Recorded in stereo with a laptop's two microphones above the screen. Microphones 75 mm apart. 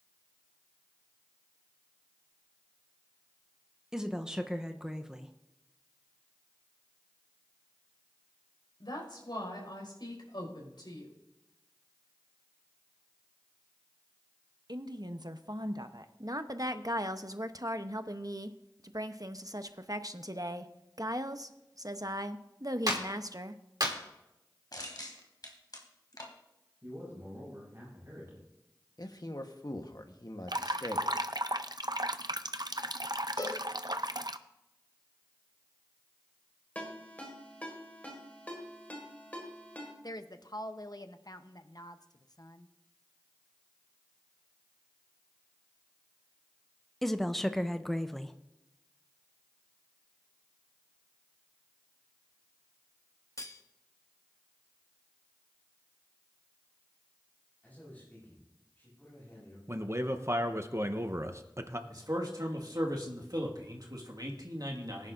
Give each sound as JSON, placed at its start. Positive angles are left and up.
{"t": 3.9, "sound": "a woman speaking", "side_deg": -10, "distance_m": 0.7}
{"t": 8.8, "sound": "a woman speaking", "side_deg": 85, "distance_m": 5.5}
{"t": 14.7, "sound": "a woman speaking", "side_deg": -65, "distance_m": 0.8}
{"t": 16.2, "sound": "a woman speaking", "side_deg": -55, "distance_m": 0.8}
{"t": 22.9, "sound": "a clap", "side_deg": -60, "distance_m": 3.0}
{"t": 24.7, "sound": "crushing", "side_deg": 60, "distance_m": 1.9}
{"t": 26.8, "sound": "a man speaking", "side_deg": -30, "distance_m": 7.0}
{"t": 29.0, "sound": "a man speaking", "side_deg": 60, "distance_m": 1.2}
{"t": 30.5, "sound": "dripping", "side_deg": -65, "distance_m": 0.5}
{"t": 33.4, "sound": "a cowbell", "side_deg": 85, "distance_m": 5.5}
{"t": 36.8, "sound": "a ringtone", "side_deg": 20, "distance_m": 2.0}
{"t": 40.0, "sound": "a woman speaking", "side_deg": 55, "distance_m": 0.8}
{"t": 47.0, "sound": "a woman speaking", "side_deg": 5, "distance_m": 0.5}
{"t": 53.4, "sound": "cutlery clinking", "side_deg": 45, "distance_m": 0.7}
{"t": 57.6, "sound": "a man speaking", "side_deg": 20, "distance_m": 7.0}
{"t": 59.7, "sound": "a man speaking", "side_deg": -40, "distance_m": 0.8}
{"t": 61.9, "sound": "a man speaking", "side_deg": -55, "distance_m": 1.7}